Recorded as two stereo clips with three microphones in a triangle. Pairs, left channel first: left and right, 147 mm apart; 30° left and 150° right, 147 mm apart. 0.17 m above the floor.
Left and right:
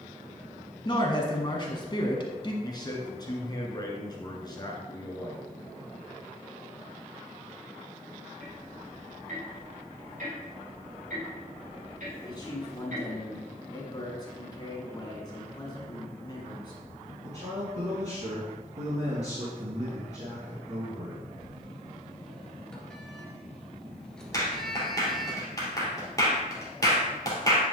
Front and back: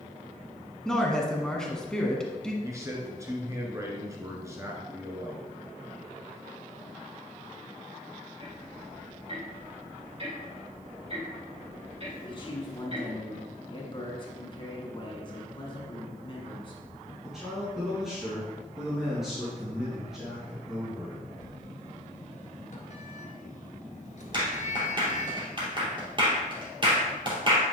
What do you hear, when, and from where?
0.8 s a woman speaking: 115° left, 1.4 m
2.6 s a man speaking: 145° left, 2.0 m
8.4 s ticking: 105° right, 3.5 m
12.2 s a man speaking: 50° left, 2 m
17.2 s a man speaking: 60° right, 3.5 m
21.4 s a sliding door: 5° left, 1.3 m
24.3 s a clap: 155° left, 2.5 m